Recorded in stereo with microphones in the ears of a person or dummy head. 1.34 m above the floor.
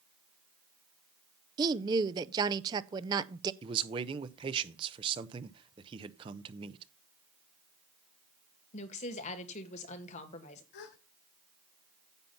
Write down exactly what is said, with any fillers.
He knew that Johnny Chuck would not dare. He was waiting with patience for something that he had come to meet. Nooks's attitude was uncompromising.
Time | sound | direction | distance
1.6 | a woman speaking | 20° right (ahead or behind) | 0.7 m
3.6 | a man speaking | 30° right (ahead or behind) | 1.0 m
8.7 | a woman speaking | 40° left (ahead or behind) | 2 m
10.7 | a gasp | 55° left (ahead or behind) | 2.0 m